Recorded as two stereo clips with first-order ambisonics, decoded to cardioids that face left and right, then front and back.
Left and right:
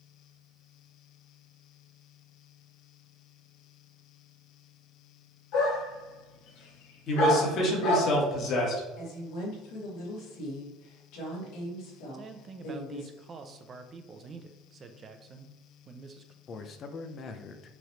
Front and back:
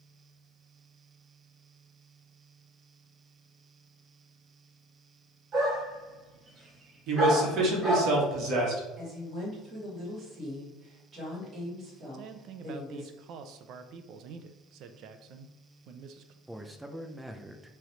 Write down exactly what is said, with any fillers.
He was sufficiently self-possessed. As he went through the little sea, John Ames felt... Sad thing about these costs of our peoples, ain't it? Said Jackson, when Missus For a stubborn matter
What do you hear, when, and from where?
5.5 s a dog barking: 125° left, 2.5 m; by 8.1 s 95° left, 3.5 m
7.1 s a man speaking: 140° left, 1.9 m
9.0 s a woman speaking: 110° left, 3 m
12.1 s a man speaking: 155° right, 0.6 m
16.5 s a man speaking: 105° left, 0.5 m